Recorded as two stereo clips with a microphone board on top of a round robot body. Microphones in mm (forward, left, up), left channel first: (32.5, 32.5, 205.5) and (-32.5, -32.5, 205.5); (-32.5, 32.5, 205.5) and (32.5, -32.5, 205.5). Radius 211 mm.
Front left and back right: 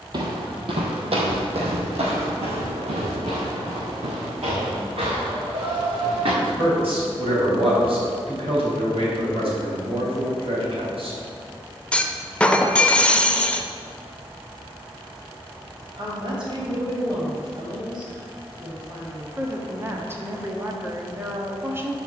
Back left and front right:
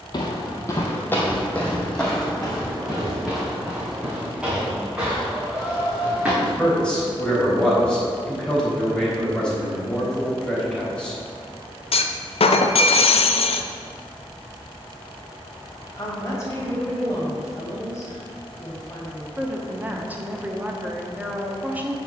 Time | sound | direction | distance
0.1 | footsteps | straight behind | 0.9 m
6.4 | a man speaking | 145° right | 3.5 m
11.9 | a clunk | 125° left | 0.6 m
15.9 | a woman speaking | 165° right | 3 m
19.4 | a woman speaking | 100° right | 1.5 m